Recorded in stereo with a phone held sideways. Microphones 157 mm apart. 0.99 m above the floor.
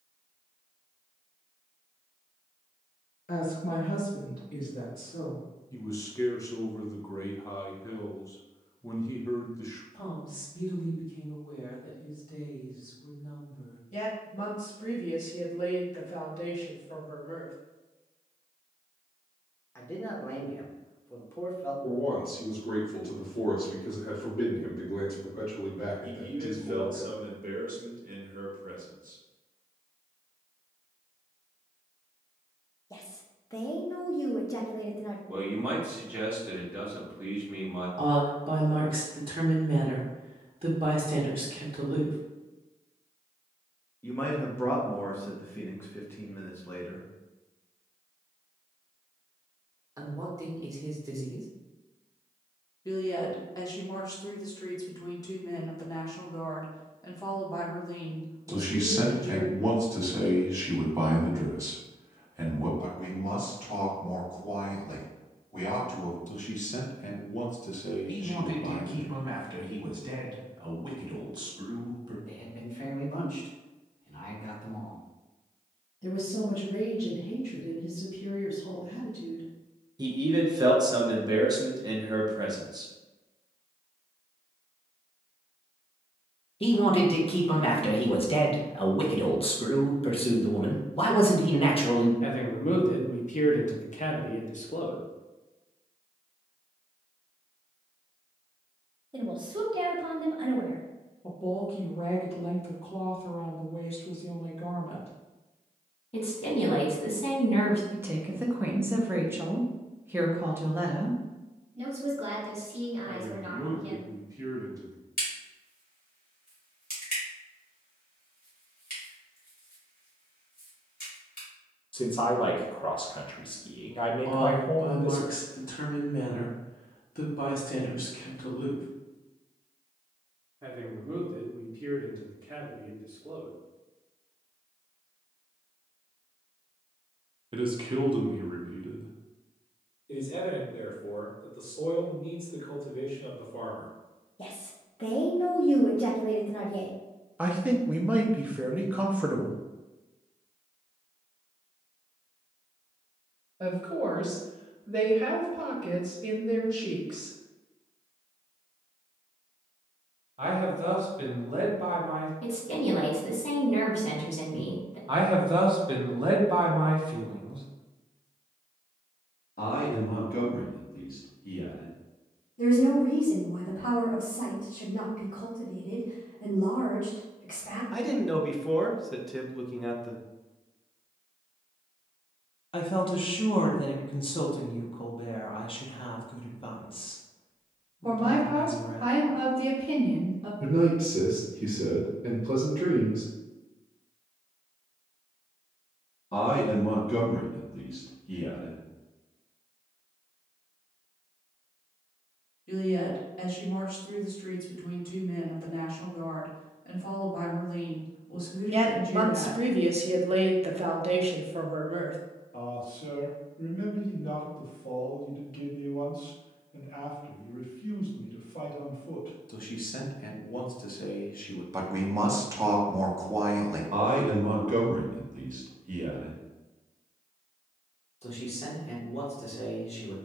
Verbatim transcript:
Ask my husband, is that so? Tom speedily became aware that his days were numbered. Yet, months previous, he had laid the foundation for her birth. I did not blame him, for the poor fellow. For once, he was grateful to the forest because it had forbidden him to glance perpetually back at He that even dismal felt some echo. Awed by Mark's determined manner, the bystanders kept aloof. And what then is his disease? Juliet, as she marched through the streets between two men of the National Guard and followed by Merlin, So was she severely sent at injured. once to say she would buy the dress. And what But we must talk more quietly. We ought to have. So she sent at once to say He she would wanted to buy the keep dress. him after he was dead. A wicked old screw. They had been fairly bunched, and I got them all. There was so much rage and hatred in his superior's whole attitude. He even felt some embarrassment in her presence. He wanted to keep him after he was dead. A wicked old screw, pursued the woman. Why wasn't he natural? Having removed it, we peered into the cavity and exploded. Then we'll swoop down upon them unaware. A bulky, ragged length of cloth around the waist was the only garment. It stimulates the same nerves. We take of the acquaintance of Rachel, here called Yoletta. Nose was glad those seeing eyes were not on him. We peered into the Since I like cross-country skiing, I make my Awed by home this. Mark's determined manner, the bystanders kept aloof. Having removed it, we peered into the cavity and exploded. It has killed him, he repeated. It is evident, therefore, that the soil needs the cultivation of the farmer. Yes, they know you ejaculated Thénardier. I think we might be fairly comfortable. Of course, they have pockets in their cheeks. I have thus been led by my... It stimulates the same nerve centers in me. I have thus been led by my feelings. I am Montgomery, at least, he added. There is no reason why the power of sight should not be cultivated, enlarged, expanded. I didn't know before, said Tib, looking at the... I felt assured that in consulting you, Colbert, I should have good advice. For my part, I am of the opinion of... Good night, sis, he said, and pleasant dreams. I am Montgomery, at least, he added. Juliet, as she marched through the streets between two men of the National Guard and followed by Merlin, was hooted Yet, and jeered months at. previous, he had laid the foundation for her birth. Ah, sir, remember ye not the fall you did give me once, and after you refused me to fight on foot? So she sent at once to say she would. But we must talk more quietly. I am Montgomery, at least, he added. So she sent at once to say she would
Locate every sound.
3.3 s a woman speaking: 65° left (ahead or behind), 0.7 m; by 5.5 s 80° left, 1.8 m
5.7 s a man speaking: 20° left (ahead or behind), 0.5 m
9.9 s a woman speaking: 65° left (ahead or behind), 1.8 m
13.9 s a woman speaking: 55° left (ahead or behind), 1.6 m
19.8 s a man speaking: 15° left (ahead or behind), 0.9 m
21.8 s a man speaking: 80° left, 1.3 m
26.0 s a man speaking: 65° right (ahead or behind), 0.7 m
32.9 s a woman speaking: 20° left (ahead or behind), 0.7 m
35.3 s a man speaking: 15° right (ahead or behind), 0.8 m
38.0 s a woman speaking: 45° right (ahead or behind), 0.8 m
44.0 s a man speaking: 15° left (ahead or behind), 0.7 m
50.0 s a man speaking: 20° right (ahead or behind), 0.9 m
52.9 s a woman speaking: 25° left (ahead or behind), 0.9 m
58.5 s a man speaking: 20° right (ahead or behind), 1.2 m
62.8 s a man speaking: 60° left (ahead or behind), 1.7 m
66.3 s a man speaking: 55° left (ahead or behind), 0.6 m
68.1 s a man speaking: 30° right (ahead or behind), 1.2 m
72.3 s a man speaking: 60° left (ahead or behind), 1.4 m
76.0 s a woman speaking: 50° left (ahead or behind), 1.5 m
80.0 s a man speaking: 25° right (ahead or behind), 0.7 m
86.6 s a man speaking: 40° left (ahead or behind), 0.8 m
92.2 s a man speaking: 55° left (ahead or behind), 0.6 m
99.1 s a woman speaking: 30° right (ahead or behind), 0.8 m
101.2 s a woman speaking: 40° left (ahead or behind), 1.0 m
106.1 s a woman speaking: 40° left (ahead or behind), 1.2 m
107.9 s a woman speaking: 15° right (ahead or behind), 0.7 m
111.8 s a woman speaking: 40° right (ahead or behind), 1.1 m
113.1 s a man speaking: 25° right (ahead or behind), 0.8 m
115.2 s a crack: 70° left (ahead or behind), 1.7 m
121.9 s a man speaking: 35° left (ahead or behind), 0.7 m
124.2 s a woman speaking: 70° left (ahead or behind), 0.9 m
130.6 s a man speaking: 25° right (ahead or behind), 0.8 m
137.5 s a man speaking: 35° right (ahead or behind), 0.7 m
140.1 s a man speaking: 70° left (ahead or behind), 2.0 m
144.4 s a woman speaking: 40° left (ahead or behind), 0.6 m
147.4 s a man speaking: 10° right (ahead or behind), 0.6 m
153.6 s a woman speaking: 30° right (ahead or behind), 1.2 m
160.4 s a man speaking: 50° right (ahead or behind), 1.0 m
162.4 s a woman speaking: 45° left (ahead or behind), 1.4 m
165.1 s a man speaking: 30° right (ahead or behind), 0.8 m
169.6 s a man speaking: 75° left (ahead or behind), 1.2 m
172.6 s a woman speaking: 60° left (ahead or behind), 1.2 m
177.9 s a man speaking: centre (ahead or behind), 0.5 m
182.7 s a woman speaking: 35° left (ahead or behind), 0.7 m
188.0 s a woman speaking: 40° right (ahead or behind), 1.0 m
190.6 s a man speaking: 50° right (ahead or behind), 0.8 m
196.3 s a man speaking: 50° left (ahead or behind), 1.7 m
202.7 s a woman speaking: 70° left (ahead or behind), 1.8 m
208.7 s a woman speaking: 45° right (ahead or behind), 0.6 m
212.5 s a man speaking: 70° left (ahead or behind), 1.5 m
219.5 s a man speaking: 70° left (ahead or behind), 0.7 m
221.7 s a man speaking: 20° right (ahead or behind), 0.7 m
223.9 s a man speaking: 60° right (ahead or behind), 0.8 m
228.2 s a man speaking: 45° left (ahead or behind), 1.3 m